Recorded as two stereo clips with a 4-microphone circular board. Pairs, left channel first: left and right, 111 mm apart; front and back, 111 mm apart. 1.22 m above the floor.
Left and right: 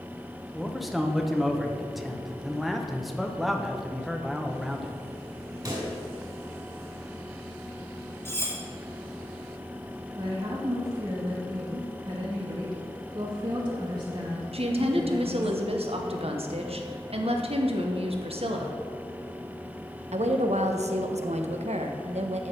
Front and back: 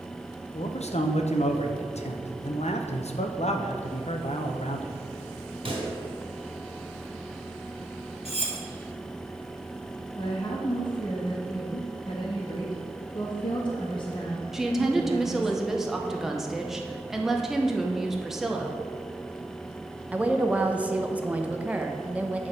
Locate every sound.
0.5 s a man speaking: straight ahead, 0.7 m
5.7 s a pop: 145° right, 2.5 m
8.2 s cutlery clinking: 25° left, 1.1 m
10.2 s a woman speaking: 45° right, 1.3 m
14.5 s a woman speaking: 95° right, 0.8 m
20.1 s a woman speaking: 105° right, 0.6 m